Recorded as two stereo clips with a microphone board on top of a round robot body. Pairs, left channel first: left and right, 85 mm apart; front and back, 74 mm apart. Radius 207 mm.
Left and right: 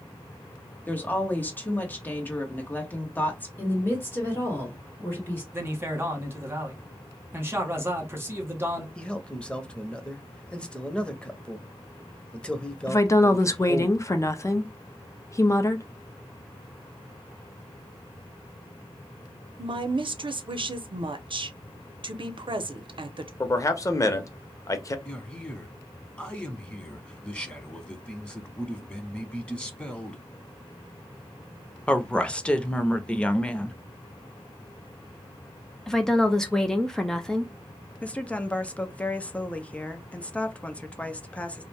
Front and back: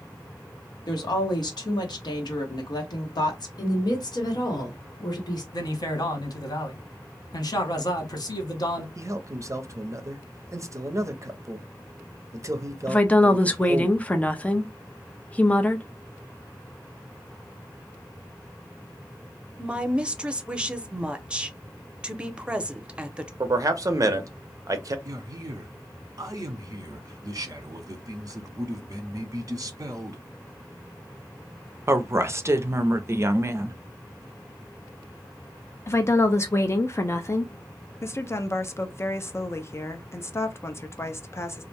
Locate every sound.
0.9 s a woman speaking: 20° left, 1.1 m
3.6 s a woman speaking: 25° left, 1.3 m
5.5 s a man speaking: 25° right, 1.1 m
8.9 s a man speaking: 165° left, 0.8 m
12.9 s a woman speaking: 60° left, 0.6 m
19.6 s a woman speaking: 105° right, 0.7 m
23.4 s a man speaking: 140° left, 0.7 m
25.1 s a man speaking: 160° left, 1.0 m
31.9 s a woman speaking: 160° left, 0.7 m
35.9 s a woman speaking: 10° left, 0.6 m
38.0 s a woman speaking: 25° left, 0.7 m